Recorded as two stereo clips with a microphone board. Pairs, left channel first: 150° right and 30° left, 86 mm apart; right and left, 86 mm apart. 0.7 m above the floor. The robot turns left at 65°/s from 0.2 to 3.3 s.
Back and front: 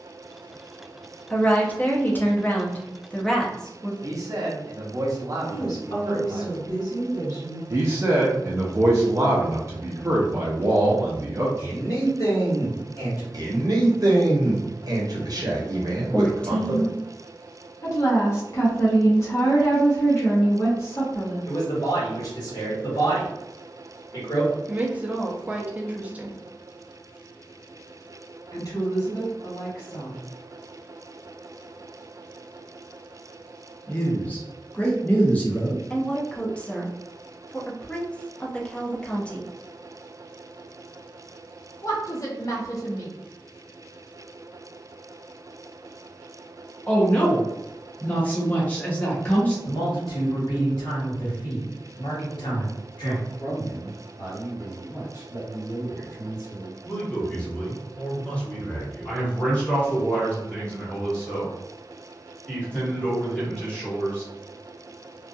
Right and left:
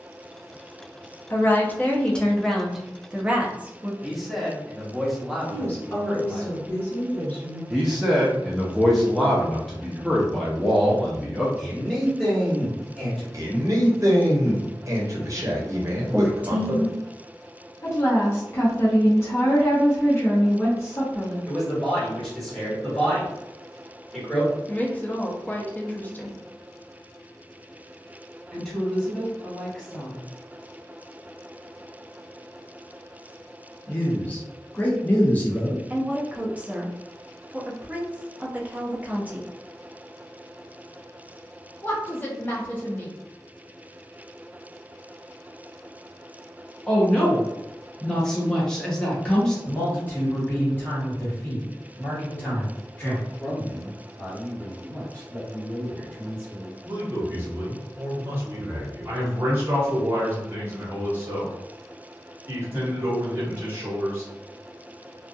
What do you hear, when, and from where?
1.3 s a woman speaking: 95° right, 0.5 m; by 3.9 s 135° left, 0.5 m
4.0 s a man speaking: straight ahead, 0.7 m
5.5 s a woman speaking: 155° right, 1.2 m
7.7 s a man speaking: 5° left, 0.5 m
11.6 s a man speaking: 170° right, 1.5 m
13.3 s a man speaking: 55° left, 0.7 m
16.1 s a woman speaking: 145° left, 0.5 m
17.8 s a woman speaking: 125° right, 0.9 m
21.5 s a man speaking: 175° right, 1.5 m
24.7 s a woman speaking: 30° right, 0.6 m
28.5 s a woman speaking: 170° right, 1.9 m
33.9 s a man speaking: 115° right, 0.6 m
35.9 s a woman speaking: 145° left, 0.5 m
41.8 s a woman speaking: 145° right, 0.6 m
46.9 s a woman speaking: 155° right, 0.6 m
49.6 s a man speaking: 155° right, 1.4 m
53.4 s a man speaking: 160° right, 1.7 m
56.9 s a man speaking: 140° left, 1.0 m
59.0 s a man speaking: 140° left, 1.5 m